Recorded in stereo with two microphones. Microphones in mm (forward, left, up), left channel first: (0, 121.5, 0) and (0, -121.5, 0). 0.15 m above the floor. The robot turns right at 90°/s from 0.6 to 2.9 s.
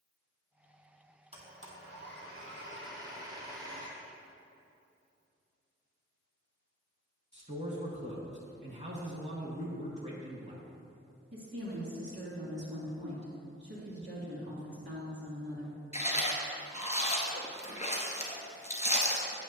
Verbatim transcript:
Stores were closed, and houses along the route were draped in black. His feelings disturbed on this one point, shook his judgment off the fouls on another.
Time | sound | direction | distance
1.3 | a blender | 155° right | 1.5 m
7.3 | a man speaking | 25° right (ahead or behind) | 1.1 m
11.3 | a woman speaking | 45° right (ahead or behind) | 2 m
15.9 | chewing | 30° left (ahead or behind) | 1.1 m